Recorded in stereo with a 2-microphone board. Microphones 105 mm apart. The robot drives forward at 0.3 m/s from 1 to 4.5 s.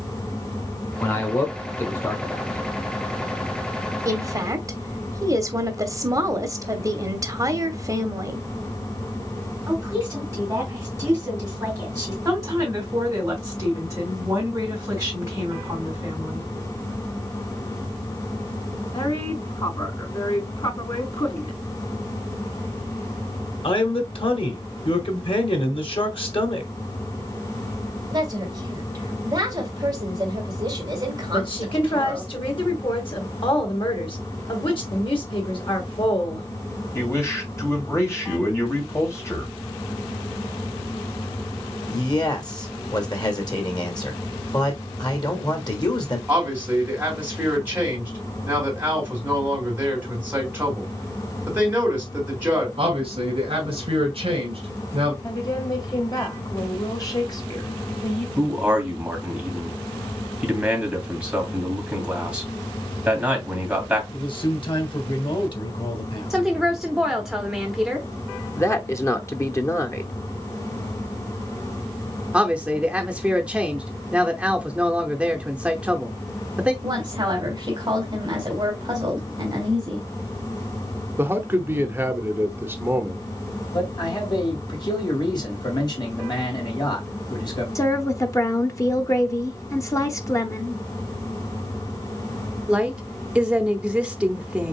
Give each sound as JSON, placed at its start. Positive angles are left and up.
{"t": 1.0, "sound": "a man speaking", "side_deg": 25, "distance_m": 1.0}
{"t": 4.0, "sound": "a woman speaking", "side_deg": -35, "distance_m": 1.0}
{"t": 9.7, "sound": "a woman speaking", "side_deg": -30, "distance_m": 3.5}
{"t": 12.2, "sound": "a woman speaking", "side_deg": -30, "distance_m": 3.5}
{"t": 18.9, "sound": "a woman speaking", "side_deg": 55, "distance_m": 3.5}
{"t": 23.6, "sound": "a man speaking", "side_deg": 60, "distance_m": 1.6}
{"t": 28.1, "sound": "a woman speaking", "side_deg": -40, "distance_m": 2.5}
{"t": 31.3, "sound": "a woman speaking", "side_deg": 55, "distance_m": 2.5}
{"t": 37.0, "sound": "a man speaking", "side_deg": 25, "distance_m": 2.5}
{"t": 41.9, "sound": "a man speaking", "side_deg": 40, "distance_m": 1.7}
{"t": 46.3, "sound": "a man speaking", "side_deg": -20, "distance_m": 3.5}
{"t": 52.8, "sound": "a man speaking", "side_deg": -60, "distance_m": 2.0}
{"t": 55.2, "sound": "a woman speaking", "side_deg": 40, "distance_m": 2.0}
{"t": 58.4, "sound": "a man speaking", "side_deg": -10, "distance_m": 2.5}
{"t": 64.1, "sound": "a man speaking", "side_deg": 50, "distance_m": 1.4}
{"t": 66.3, "sound": "a woman speaking", "side_deg": -5, "distance_m": 1.0}
{"t": 68.6, "sound": "a woman speaking", "side_deg": 25, "distance_m": 0.8}
{"t": 72.3, "sound": "a man speaking", "side_deg": -10, "distance_m": 0.7}
{"t": 76.8, "sound": "a woman speaking", "side_deg": -45, "distance_m": 1.8}
{"t": 81.2, "sound": "a man speaking", "side_deg": -20, "distance_m": 0.9}
{"t": 83.7, "sound": "a man speaking", "side_deg": 45, "distance_m": 3.0}
{"t": 87.8, "sound": "a woman speaking", "side_deg": 30, "distance_m": 0.8}
{"t": 92.7, "sound": "a woman speaking", "side_deg": -10, "distance_m": 0.9}